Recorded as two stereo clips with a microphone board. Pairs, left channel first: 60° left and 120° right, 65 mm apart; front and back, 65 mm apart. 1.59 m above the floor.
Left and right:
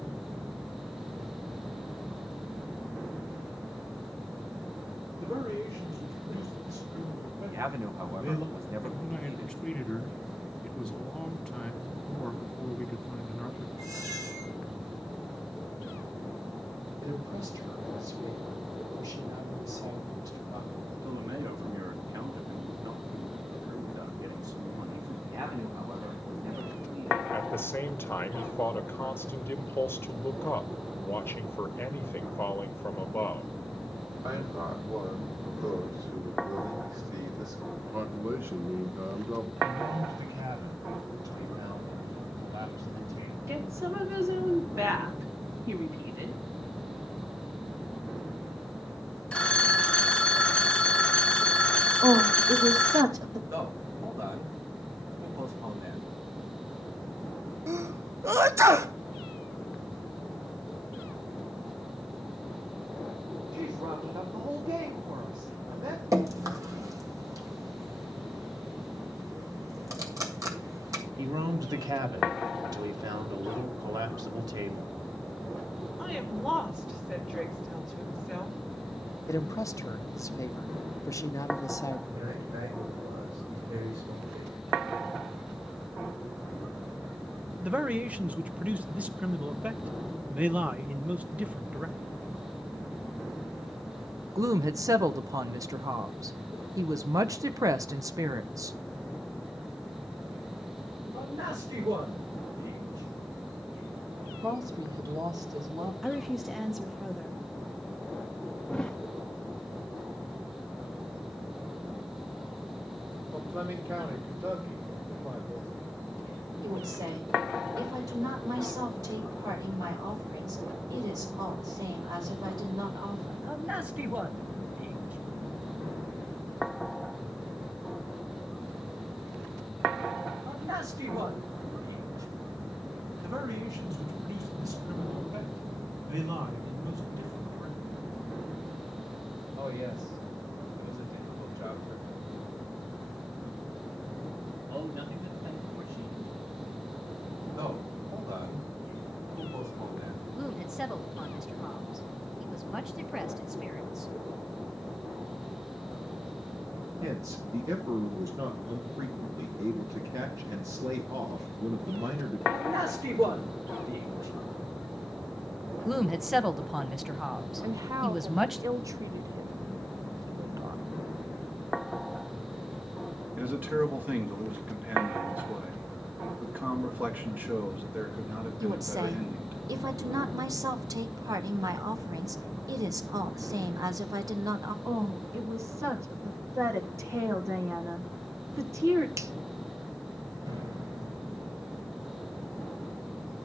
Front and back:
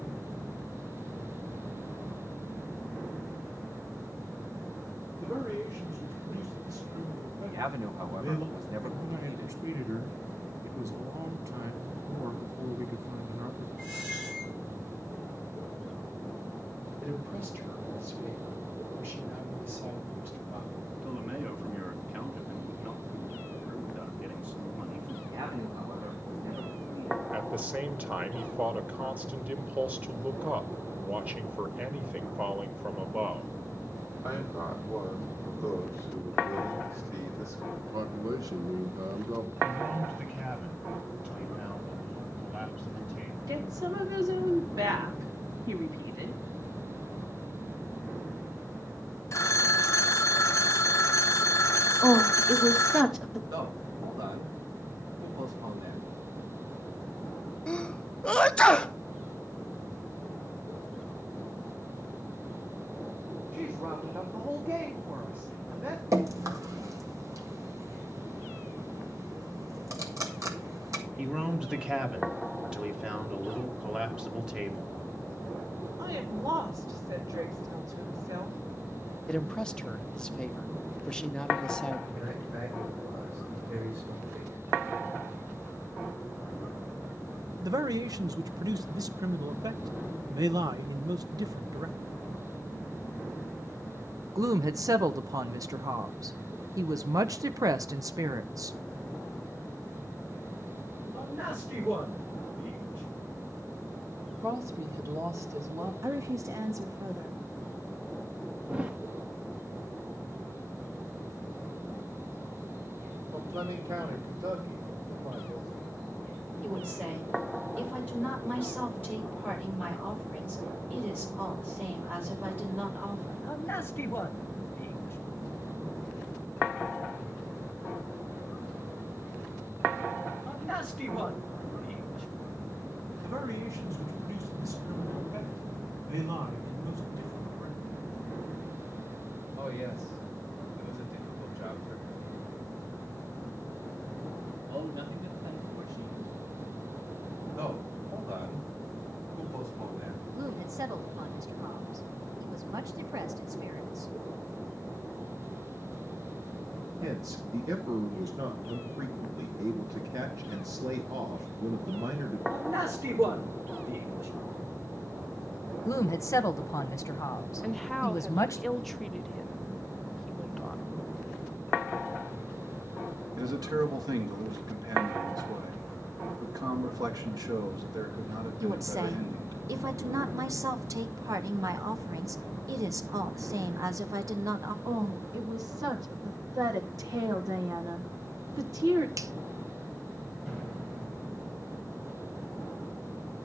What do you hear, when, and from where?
5.2 s a man speaking: 130° right, 4.5 m; by 8.4 s 155° right, 4 m
7.5 s a man speaking: 165° right, 1.2 m
8.8 s a man speaking: 145° left, 2.5 m
13.8 s a squeak: 105° right, 6 m
17.0 s a man speaking: 125° right, 6.5 m
21.0 s a man speaking: 115° right, 2 m
25.2 s a man speaking: 150° right, 3 m
27.3 s a man speaking: 115° left, 1.0 m
34.2 s a man speaking: 135° right, 4.5 m
37.8 s a man speaking: 170° right, 1.3 m
39.6 s a man speaking: 110° right, 8 m
43.5 s a woman speaking: 165° right, 2.5 m
49.3 s a phone ringing: 5° right, 0.7 m
52.0 s a woman speaking: 95° right, 1.4 m
53.5 s a man speaking: 165° right, 2.5 m
57.7 s a sneeze: 75° right, 0.7 m
63.5 s a woman speaking: 115° right, 1.9 m
66.1 s dripping: 150° right, 1.7 m
71.2 s a man speaking: 100° right, 1.6 m
76.0 s a woman speaking: 160° left, 2.5 m
79.3 s a man speaking: 75° left, 0.7 m
82.1 s a man speaking: 135° right, 6 m
87.6 s a man speaking: 175° left, 0.7 m
94.3 s a woman speaking: 150° right, 0.7 m
101.1 s a man speaking: 115° right, 6 m
104.4 s a woman speaking: 140° right, 1.9 m
106.0 s a woman speaking: 155° left, 1.0 m
108.7 s a thud: 135° left, 1.0 m
113.3 s a man speaking: 170° right, 3.5 m
116.6 s a woman speaking: 115° right, 7 m
123.5 s a man speaking: 60° right, 1.1 m
130.5 s a man speaking: 100° right, 4 m
133.2 s a man speaking: 145° right, 3 m
139.6 s a man speaking: 135° right, 5 m
144.7 s a man speaking: 170° right, 2 m
147.6 s a man speaking: 130° right, 6 m
150.3 s a woman speaking: 160° left, 1.4 m
157.0 s a man speaking: 150° right, 1.7 m
162.5 s a man speaking: 135° right, 4 m
165.8 s a woman speaking: 35° right, 0.9 m
167.6 s a woman speaking: 85° right, 0.6 m
173.4 s a man speaking: straight behind, 1.8 m
178.6 s a woman speaking: 145° right, 0.9 m
184.8 s a woman speaking: 160° right, 1.4 m
189.2 s a finger snap: 155° right, 0.5 m
190.5 s an explosion: 105° right, 7 m